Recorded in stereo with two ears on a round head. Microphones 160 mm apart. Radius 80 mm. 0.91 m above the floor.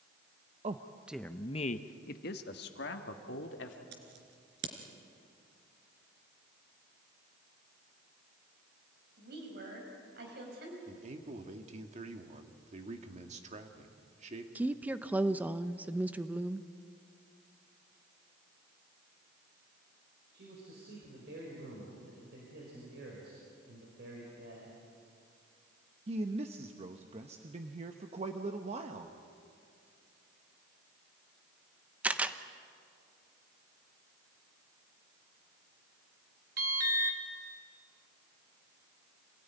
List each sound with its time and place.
0.6 s a man speaking: 40° right (ahead or behind), 0.9 m; by 3.8 s 75° left (ahead or behind), 3 m
3.9 s scissors: 70° right (ahead or behind), 3 m
9.2 s a woman speaking: 60° right (ahead or behind), 5 m
10.9 s a man speaking: 40° right (ahead or behind), 1.8 m
14.6 s a woman speaking: 10° right (ahead or behind), 0.8 m
20.3 s a man speaking: 65° right (ahead or behind), 5 m
26.1 s a man speaking: 40° right (ahead or behind), 1.0 m
32.0 s a camera shutter: 10° right (ahead or behind), 0.8 m
36.6 s an alarm: 55° right (ahead or behind), 3 m